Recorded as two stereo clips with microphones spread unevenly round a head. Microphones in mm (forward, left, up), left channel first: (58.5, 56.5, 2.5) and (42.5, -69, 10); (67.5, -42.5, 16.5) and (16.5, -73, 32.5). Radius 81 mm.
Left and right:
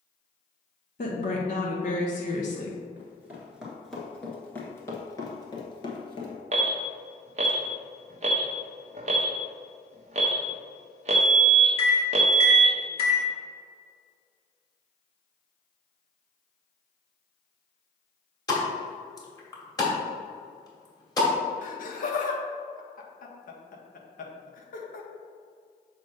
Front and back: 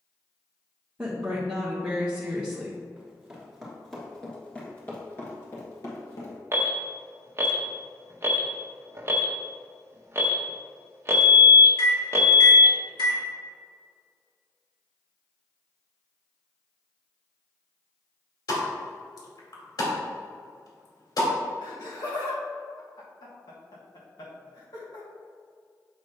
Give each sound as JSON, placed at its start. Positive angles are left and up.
{"t": 1.0, "sound": "a woman speaking", "azimuth_deg": 125, "distance_m": 0.9}
{"t": 3.0, "sound": "running footsteps", "azimuth_deg": -155, "distance_m": 1.5}
{"t": 6.5, "sound": "an alarm", "azimuth_deg": -130, "distance_m": 0.8}
{"t": 11.8, "sound": "a microwave", "azimuth_deg": 40, "distance_m": 1.9}
{"t": 18.5, "sound": "a pop", "azimuth_deg": 25, "distance_m": 2.0}
{"t": 21.6, "sound": "laughter", "azimuth_deg": 70, "distance_m": 1.4}